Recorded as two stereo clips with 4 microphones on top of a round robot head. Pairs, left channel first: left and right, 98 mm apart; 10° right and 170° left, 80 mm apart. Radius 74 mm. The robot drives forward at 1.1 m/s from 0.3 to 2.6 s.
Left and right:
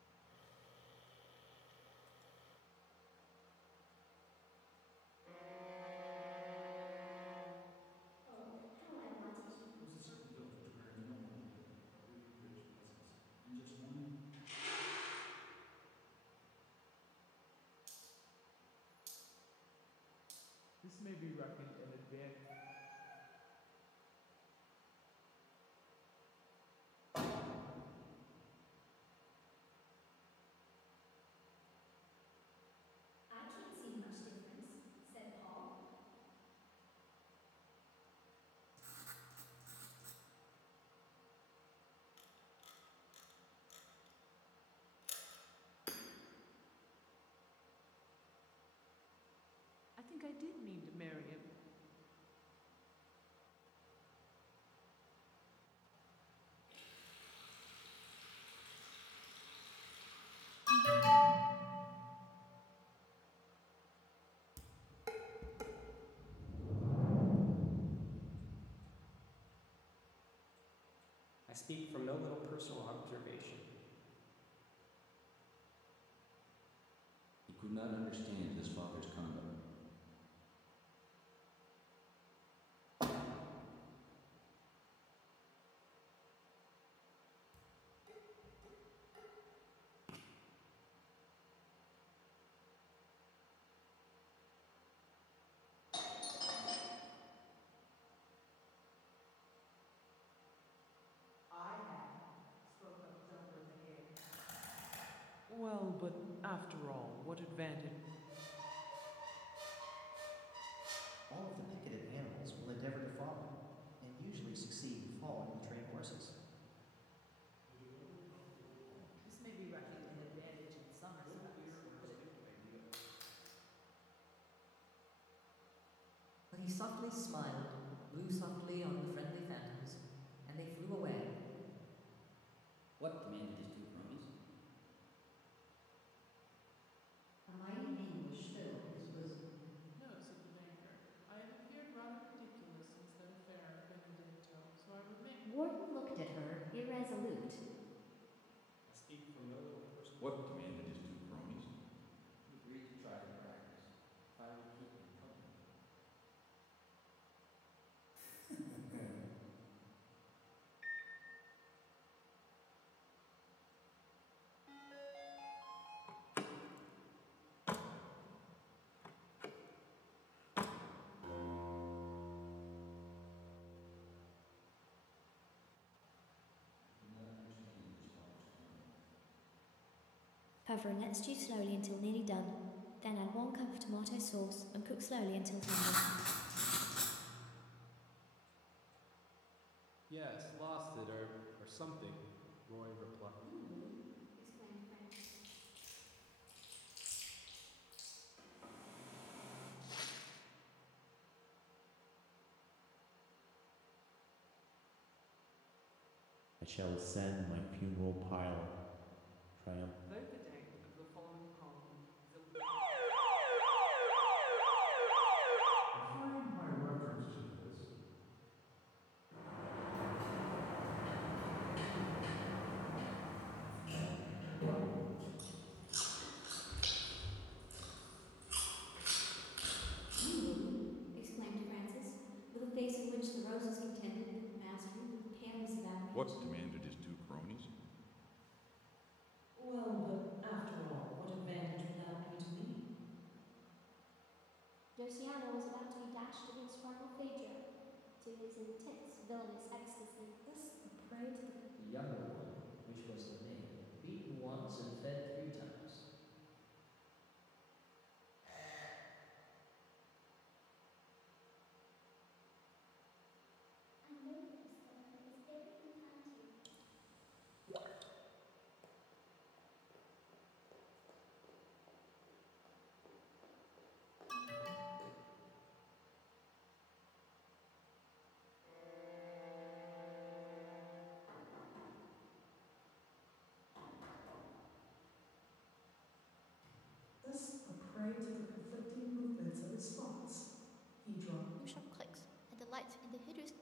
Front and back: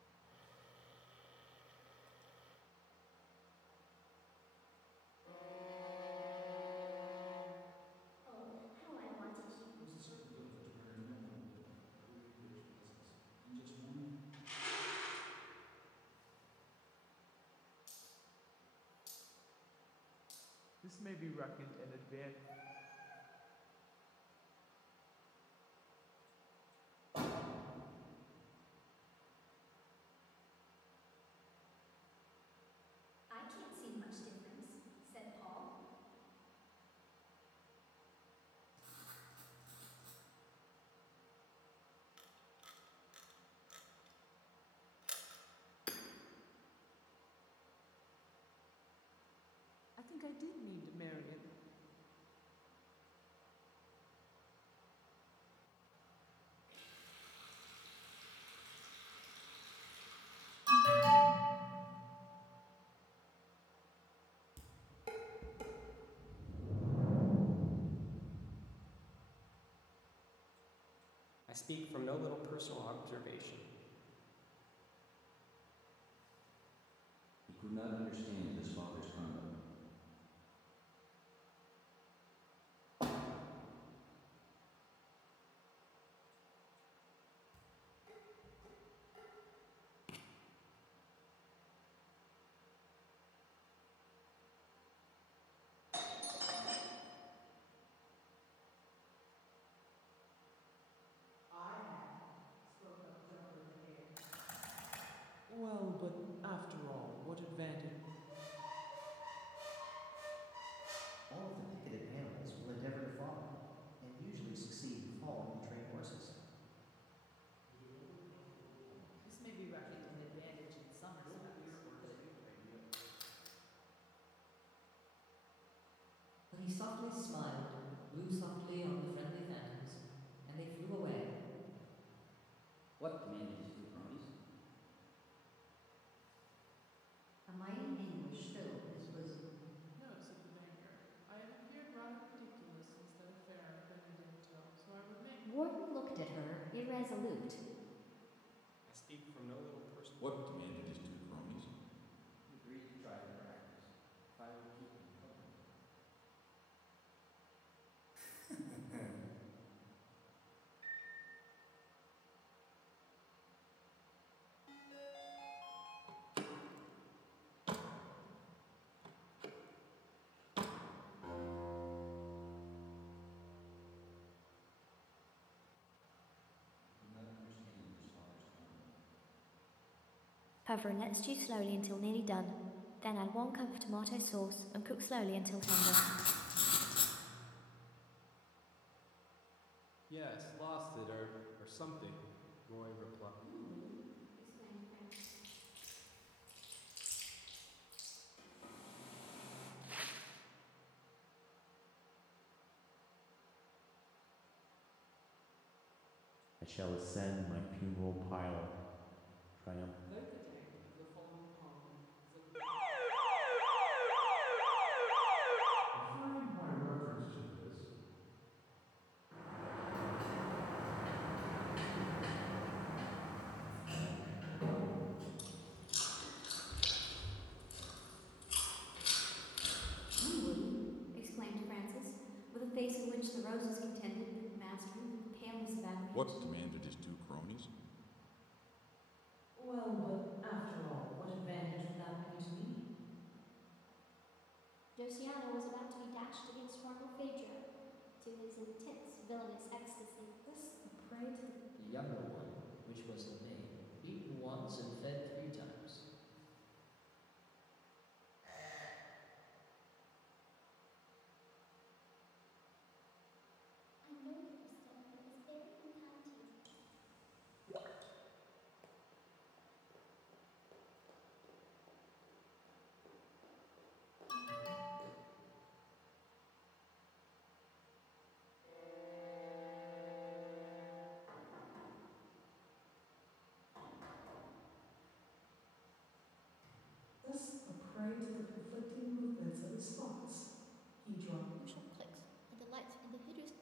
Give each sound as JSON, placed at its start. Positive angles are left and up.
{"t": 5.2, "sound": "a violin", "azimuth_deg": -10, "distance_m": 0.7}
{"t": 8.2, "sound": "a woman speaking", "azimuth_deg": 65, "distance_m": 4.0}
{"t": 9.8, "sound": "a man speaking", "azimuth_deg": 160, "distance_m": 3.0}
{"t": 14.3, "sound": "crushing", "azimuth_deg": 65, "distance_m": 4.0}
{"t": 17.9, "sound": "a dropped coin", "azimuth_deg": -70, "distance_m": 1.8}
{"t": 20.8, "sound": "a woman speaking", "azimuth_deg": 80, "distance_m": 0.7}
{"t": 22.4, "sound": "a cat meowing", "azimuth_deg": -65, "distance_m": 2.0}
{"t": 27.1, "sound": "a door slam", "azimuth_deg": -175, "distance_m": 4.0}
{"t": 33.3, "sound": "a woman speaking", "azimuth_deg": 90, "distance_m": 4.5}
{"t": 38.8, "sound": "writing", "azimuth_deg": -140, "distance_m": 0.7}
{"t": 42.2, "sound": "a camera shutter", "azimuth_deg": 95, "distance_m": 1.3}
{"t": 45.9, "sound": "hammering", "azimuth_deg": 45, "distance_m": 0.8}
{"t": 50.0, "sound": "a woman speaking", "azimuth_deg": -10, "distance_m": 0.7}
{"t": 56.7, "sound": "a running tap", "azimuth_deg": 125, "distance_m": 3.0}
{"t": 60.7, "sound": "an alarm", "azimuth_deg": 145, "distance_m": 5.0}
{"t": 64.6, "sound": "dishes clattering", "azimuth_deg": -145, "distance_m": 1.1}
{"t": 66.2, "sound": "a whoosh", "azimuth_deg": 150, "distance_m": 4.5}
{"t": 71.5, "sound": "a man speaking", "azimuth_deg": 30, "distance_m": 1.1}
{"t": 77.5, "sound": "a man speaking", "azimuth_deg": -130, "distance_m": 1.0}
{"t": 83.0, "sound": "a door slam", "azimuth_deg": -135, "distance_m": 1.0}
{"t": 87.5, "sound": "dishes clattering", "azimuth_deg": -130, "distance_m": 4.0}
{"t": 90.1, "sound": "writing", "azimuth_deg": -25, "distance_m": 0.5}
{"t": 95.9, "sound": "a doorbell", "azimuth_deg": 115, "distance_m": 1.5}
{"t": 101.5, "sound": "a woman speaking", "azimuth_deg": 170, "distance_m": 3.0}
{"t": 104.2, "sound": "typing on a keyboard", "azimuth_deg": 55, "distance_m": 4.0}
{"t": 105.5, "sound": "a woman speaking", "azimuth_deg": -165, "distance_m": 1.1}
{"t": 108.0, "sound": "a squeak", "azimuth_deg": -120, "distance_m": 1.2}
{"t": 111.3, "sound": "a man speaking", "azimuth_deg": -130, "distance_m": 1.5}
{"t": 117.7, "sound": "a man speaking", "azimuth_deg": -170, "distance_m": 5.0}
{"t": 119.2, "sound": "a woman speaking", "azimuth_deg": -40, "distance_m": 1.1}
{"t": 121.2, "sound": "a man speaking", "azimuth_deg": -75, "distance_m": 1.9}
{"t": 122.9, "sound": "a splash", "azimuth_deg": 20, "distance_m": 1.4}
{"t": 126.5, "sound": "a man speaking", "azimuth_deg": -145, "distance_m": 1.9}
{"t": 133.0, "sound": "a man speaking", "azimuth_deg": -90, "distance_m": 1.1}
{"t": 137.5, "sound": "a woman speaking", "azimuth_deg": 105, "distance_m": 2.0}
{"t": 140.0, "sound": "a woman speaking", "azimuth_deg": 135, "distance_m": 1.5}
{"t": 145.4, "sound": "a woman speaking", "azimuth_deg": 25, "distance_m": 0.9}
{"t": 148.9, "sound": "a man speaking", "azimuth_deg": 75, "distance_m": 2.0}
{"t": 150.2, "sound": "a man speaking", "azimuth_deg": 10, "distance_m": 1.7}
{"t": 152.5, "sound": "a man speaking", "azimuth_deg": -115, "distance_m": 1.3}
{"t": 158.2, "sound": "laughter", "azimuth_deg": 90, "distance_m": 2.0}
{"t": 160.8, "sound": "a microwave", "azimuth_deg": -170, "distance_m": 1.1}
{"t": 164.7, "sound": "a ringtone", "azimuth_deg": -10, "distance_m": 1.3}
{"t": 166.1, "sound": "a door slam", "azimuth_deg": 160, "distance_m": 0.6}
{"t": 171.2, "sound": "a guitar", "azimuth_deg": -105, "distance_m": 3.0}
{"t": 176.8, "sound": "a man speaking", "azimuth_deg": 60, "distance_m": 4.5}
{"t": 180.7, "sound": "a woman speaking", "azimuth_deg": 65, "distance_m": 0.7}
{"t": 185.6, "sound": "writing", "azimuth_deg": 5, "distance_m": 0.8}
{"t": 190.1, "sound": "a man speaking", "azimuth_deg": -45, "distance_m": 0.9}
{"t": 193.4, "sound": "a woman speaking", "azimuth_deg": -150, "distance_m": 3.5}
{"t": 195.1, "sound": "chewing", "azimuth_deg": 60, "distance_m": 3.0}
{"t": 198.4, "sound": "a hair dryer", "azimuth_deg": -15, "distance_m": 1.0}
{"t": 199.8, "sound": "a whoosh", "azimuth_deg": 105, "distance_m": 0.7}
{"t": 206.6, "sound": "a man speaking", "azimuth_deg": -95, "distance_m": 0.5}
{"t": 210.0, "sound": "a woman speaking", "azimuth_deg": -165, "distance_m": 1.8}
{"t": 212.6, "sound": "an alarm", "azimuth_deg": -95, "distance_m": 0.7}
{"t": 215.9, "sound": "a man speaking", "azimuth_deg": 155, "distance_m": 3.5}
{"t": 219.3, "sound": "a sliding door", "azimuth_deg": 95, "distance_m": 4.0}
{"t": 225.4, "sound": "chewing", "azimuth_deg": -20, "distance_m": 2.0}
{"t": 230.2, "sound": "a woman speaking", "azimuth_deg": 60, "distance_m": 2.5}
{"t": 236.1, "sound": "a man speaking", "azimuth_deg": 15, "distance_m": 0.6}
{"t": 239.6, "sound": "a woman speaking", "azimuth_deg": -85, "distance_m": 3.0}
{"t": 245.0, "sound": "a woman speaking", "azimuth_deg": -35, "distance_m": 1.9}
{"t": 250.5, "sound": "a woman speaking", "azimuth_deg": -45, "distance_m": 1.8}
{"t": 251.8, "sound": "a man speaking", "azimuth_deg": 25, "distance_m": 1.6}
{"t": 258.4, "sound": "a squeak", "azimuth_deg": 120, "distance_m": 4.5}
{"t": 264.0, "sound": "a woman speaking", "azimuth_deg": 30, "distance_m": 2.5}
{"t": 266.6, "sound": "a pop", "azimuth_deg": -125, "distance_m": 0.9}
{"t": 268.8, "sound": "running footsteps", "azimuth_deg": 100, "distance_m": 1.7}
{"t": 274.3, "sound": "an alarm", "azimuth_deg": 5, "distance_m": 2.0}
{"t": 278.6, "sound": "a violin", "azimuth_deg": 10, "distance_m": 2.0}
{"t": 281.3, "sound": "knocking", "azimuth_deg": 120, "distance_m": 5.0}
{"t": 287.2, "sound": "a woman speaking", "azimuth_deg": 150, "distance_m": 4.5}
{"t": 291.6, "sound": "a woman speaking", "azimuth_deg": 180, "distance_m": 0.7}